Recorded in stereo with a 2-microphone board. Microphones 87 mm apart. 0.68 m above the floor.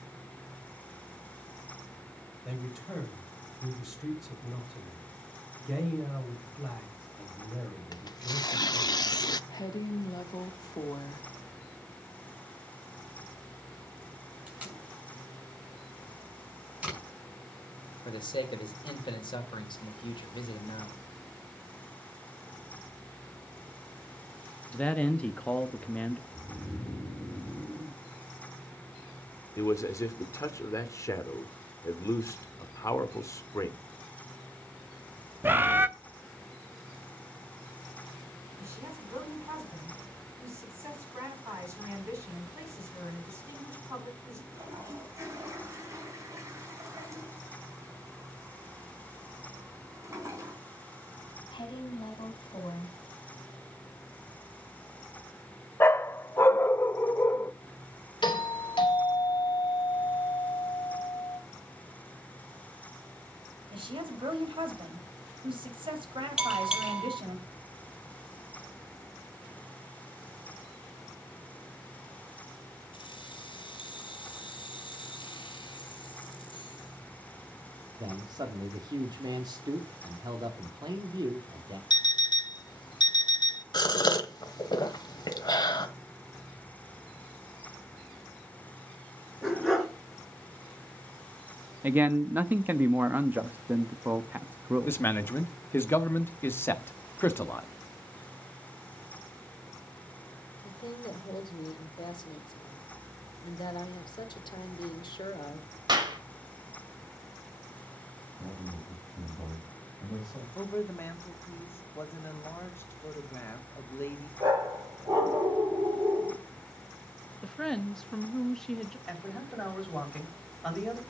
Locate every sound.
2.5 s a man speaking: 5° right (ahead or behind), 3 m
7.9 s tearing paper: 50° left (ahead or behind), 0.5 m
9.5 s a woman speaking: 50° left (ahead or behind), 1.4 m
14.5 s tape being pulled: 15° right (ahead or behind), 5 m
18.1 s a man speaking: 70° left (ahead or behind), 2.5 m
24.7 s a man speaking: 15° left (ahead or behind), 0.8 m
26.3 s snoring: 15° left (ahead or behind), 3.5 m
29.6 s a man speaking: 35° left (ahead or behind), 1.5 m
35.4 s a bird: 25° right (ahead or behind), 0.7 m
38.6 s a woman speaking: 35° right (ahead or behind), 6.5 m
44.5 s a toilet flushing: 35° right (ahead or behind), 4 m
51.5 s a woman speaking: 70° left (ahead or behind), 3.5 m
55.8 s a dog barking: 30° left (ahead or behind), 0.5 m
58.2 s a doorbell: 65° left (ahead or behind), 3 m
63.7 s a woman speaking: 80° right, 3 m
66.4 s a bell: 10° right (ahead or behind), 7 m
72.9 s keys jangling: 85° left, 3 m
78.0 s a man speaking: 55° right (ahead or behind), 1.5 m
81.9 s an alarm clock: 55° left (ahead or behind), 0.7 m
83.7 s a gasp: 55° left (ahead or behind), 1.4 m
89.4 s a dog barking: 5° right (ahead or behind), 3.5 m
91.8 s a man speaking: 20° right (ahead or behind), 0.7 m
94.8 s a man speaking: 25° left (ahead or behind), 1.1 m
100.6 s a woman speaking: 65° left (ahead or behind), 1.7 m
105.9 s a clap: 60° right (ahead or behind), 2.5 m
108.4 s a man speaking: centre (ahead or behind), 4 m
110.5 s a woman speaking: 30° left (ahead or behind), 1.7 m
114.4 s a dog barking: 45° right (ahead or behind), 5 m
117.4 s a woman speaking: 5° left (ahead or behind), 0.8 m
119.1 s a man speaking: 5° left (ahead or behind), 4 m